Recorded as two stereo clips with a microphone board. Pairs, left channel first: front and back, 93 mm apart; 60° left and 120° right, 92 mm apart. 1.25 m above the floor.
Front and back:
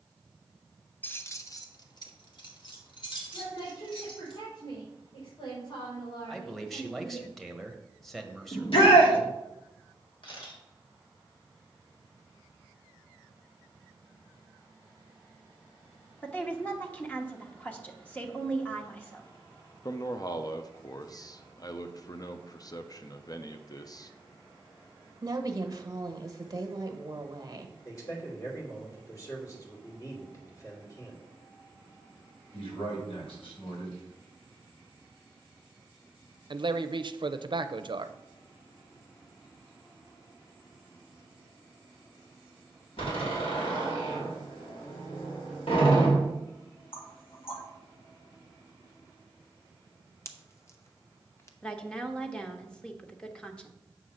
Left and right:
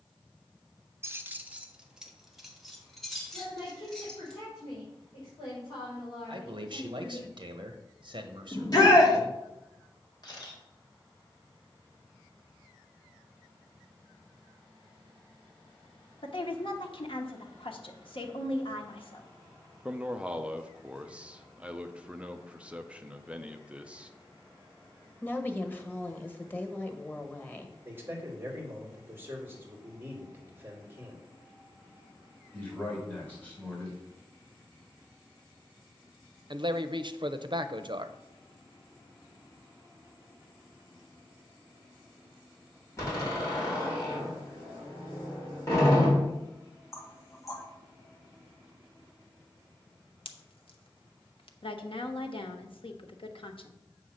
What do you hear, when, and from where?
1.0 s keys jangling: 65° right, 0.6 m; by 4.3 s 25° right, 2.5 m
3.3 s a woman speaking: 25° left, 4 m
6.3 s a man speaking: 90° right, 1.2 m
8.5 s a shout: 15° left, 2.5 m
10.2 s a camera shutter: 20° left, 2.5 m
16.2 s a woman speaking: 75° left, 1.1 m
19.9 s a man speaking: 45° right, 0.7 m
25.2 s a woman speaking: 130° left, 1.1 m
27.9 s a man speaking: 55° right, 2.5 m
32.5 s a man speaking: 10° right, 4.5 m
36.5 s a man speaking: 150° right, 0.6 m
43.0 s a door slam: 5° left, 3.5 m
46.9 s knocking: straight ahead, 1.7 m
50.2 s a pop: 60° left, 0.8 m
51.6 s a woman speaking: 80° left, 1.0 m